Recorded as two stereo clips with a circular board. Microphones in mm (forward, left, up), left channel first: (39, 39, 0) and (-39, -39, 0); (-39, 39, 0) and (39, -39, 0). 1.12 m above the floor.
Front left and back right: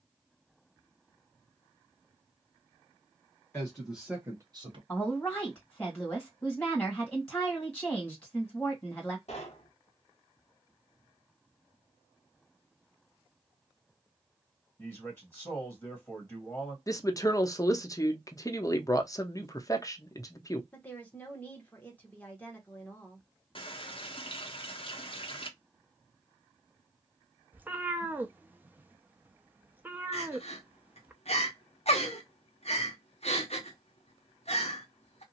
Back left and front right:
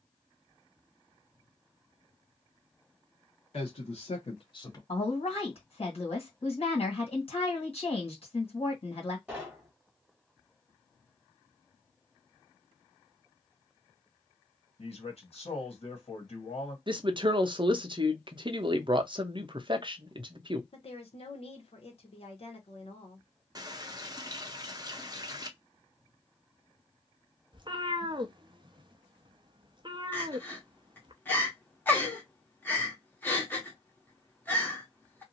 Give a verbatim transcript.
As to the second suppose... All right, said Louis, whose manner had entirely changed since Wharton had left... These wretched souls therefore do all... This maternal solicitude continually brought some new perfection into the pupil. But there is no need for it to be identical in all.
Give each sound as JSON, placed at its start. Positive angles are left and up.
{"t": 3.5, "sound": "a man speaking", "azimuth_deg": 115, "distance_m": 1.6}
{"t": 4.9, "sound": "a woman speaking", "azimuth_deg": 110, "distance_m": 1.7}
{"t": 9.3, "sound": "knocking", "azimuth_deg": 30, "distance_m": 1.3}
{"t": 14.8, "sound": "a man speaking", "azimuth_deg": 110, "distance_m": 1.6}
{"t": 16.9, "sound": "a woman speaking", "azimuth_deg": -10, "distance_m": 0.6}
{"t": 20.7, "sound": "a woman speaking", "azimuth_deg": 120, "distance_m": 1.1}
{"t": 23.6, "sound": "a running tap", "azimuth_deg": 10, "distance_m": 0.6}
{"t": 27.5, "sound": "a cat meowing", "azimuth_deg": -65, "distance_m": 0.5}
{"t": 30.1, "sound": "crying", "azimuth_deg": 60, "distance_m": 1.1}